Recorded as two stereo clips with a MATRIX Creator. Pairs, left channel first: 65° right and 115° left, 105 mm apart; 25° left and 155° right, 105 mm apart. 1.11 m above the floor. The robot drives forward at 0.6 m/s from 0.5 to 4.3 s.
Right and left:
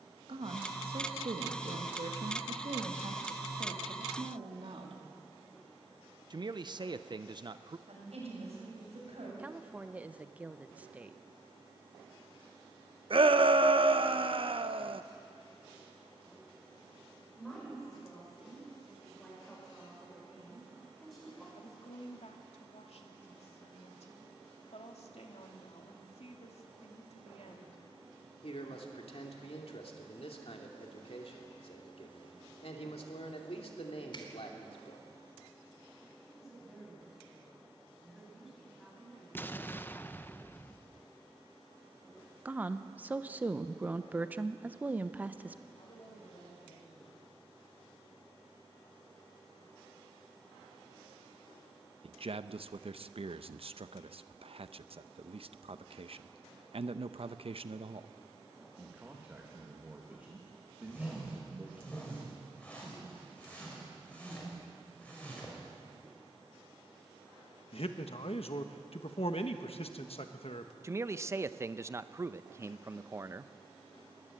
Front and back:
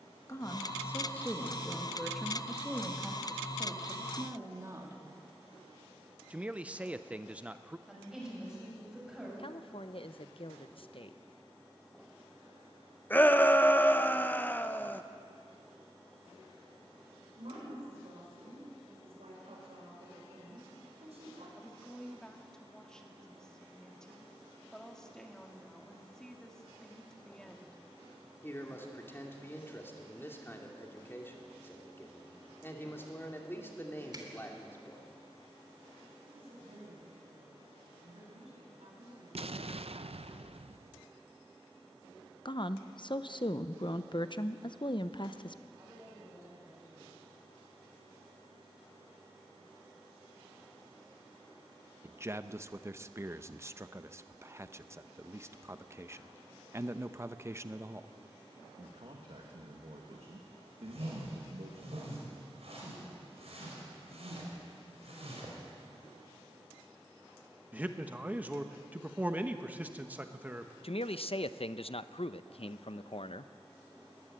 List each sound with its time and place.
0.3 s a woman speaking: 80° left, 1.8 m; by 5.0 s 140° left, 2.5 m
6.3 s a man speaking: 130° left, 0.6 m
7.9 s a woman speaking: 120° left, 6.5 m
9.4 s a woman speaking: 35° left, 0.8 m
13.1 s a shout: 90° left, 0.9 m
17.4 s a woman speaking: 155° right, 5.5 m
21.6 s a woman speaking: 60° right, 2 m
28.4 s a man speaking: 45° right, 2.5 m
34.1 s a finger snap: 110° right, 2.5 m
36.2 s a woman speaking: 160° right, 7 m
39.4 s an explosion: 140° right, 0.5 m
42.5 s a woman speaking: 40° left, 0.7 m
45.7 s a man speaking: 95° right, 5.5 m
52.0 s a man speaking: 135° left, 0.7 m
58.8 s a man speaking: 175° right, 1.7 m
60.8 s a whoosh: 145° right, 5.5 m
67.7 s a man speaking: 85° right, 1.2 m
70.8 s a man speaking: 50° left, 0.6 m